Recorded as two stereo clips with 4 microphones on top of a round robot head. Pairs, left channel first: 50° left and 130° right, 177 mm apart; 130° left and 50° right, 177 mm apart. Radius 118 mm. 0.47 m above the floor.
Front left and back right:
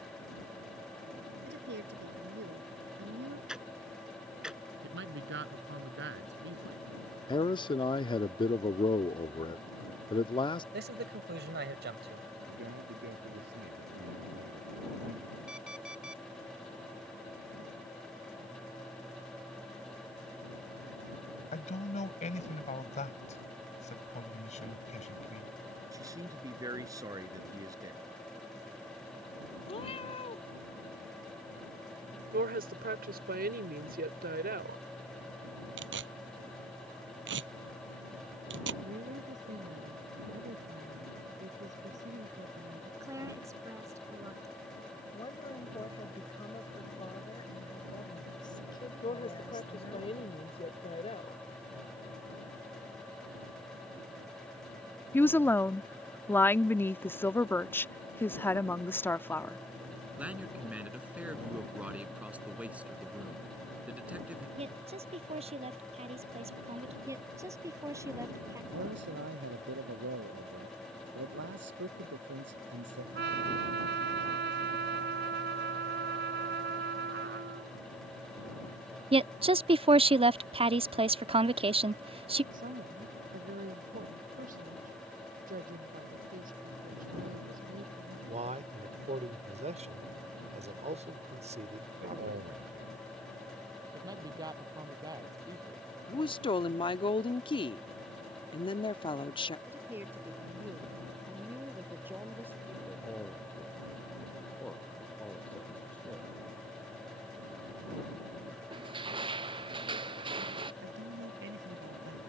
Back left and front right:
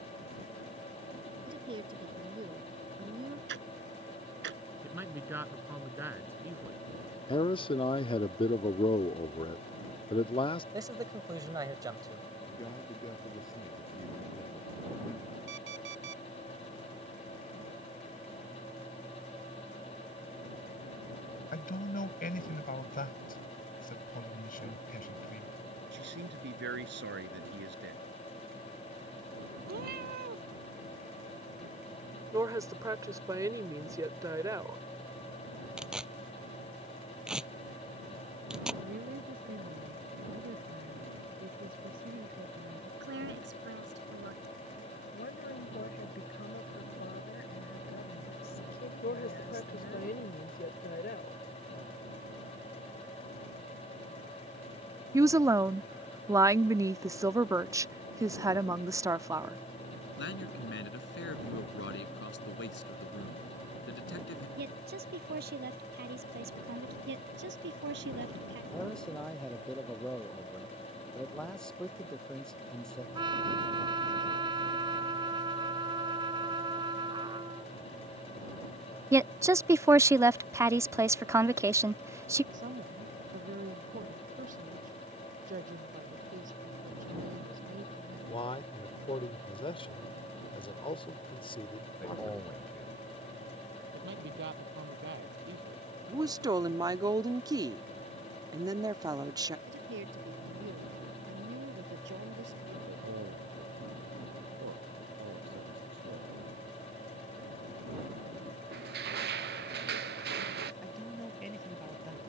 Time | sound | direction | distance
1.4 | a woman speaking | 110° right | ?
3.5 | ticking | 45° right | ?
4.8 | a man speaking | 125° right | ?
7.3 | a man speaking | 95° left | ?
10.7 | a man speaking | 115° right | ?
12.5 | a man speaking | 155° right | ?
15.5 | an alarm clock | 50° right | ?
21.5 | a man speaking | 95° left | ?
25.9 | a man speaking | 60° right | ?
29.7 | a cat meowing | 10° right | ?
32.3 | a woman speaking | 115° right | ?
35.8 | tearing paper | 135° right | ?
38.8 | a woman speaking | 85° right | ?
43.0 | a woman speaking | 60° right | ?
45.1 | a woman speaking | 110° left | ?
49.0 | a woman speaking | 100° left | ?
55.1 | a woman speaking | 10° right | ?
60.2 | a man speaking | 145° left | ?
64.6 | a woman speaking | 75° right | ?
67.1 | a woman speaking | 60° right | ?
68.7 | a man speaking | 140° right | ?
73.1 | a trumpet | 110° right | ?
79.1 | a woman speaking | 110° right | ?
82.5 | a woman speaking | 90° right | ?
88.3 | a man speaking | 175° right | ?
92.0 | a man speaking | 140° right | ?
93.9 | a man speaking | 65° right | ?
96.1 | a woman speaking | 5° left | ?
99.7 | a woman speaking | 55° right | ?
102.9 | a man speaking | 35° right | ?
108.7 | crushing | 70° right | ?
110.8 | a man speaking | 135° right | ?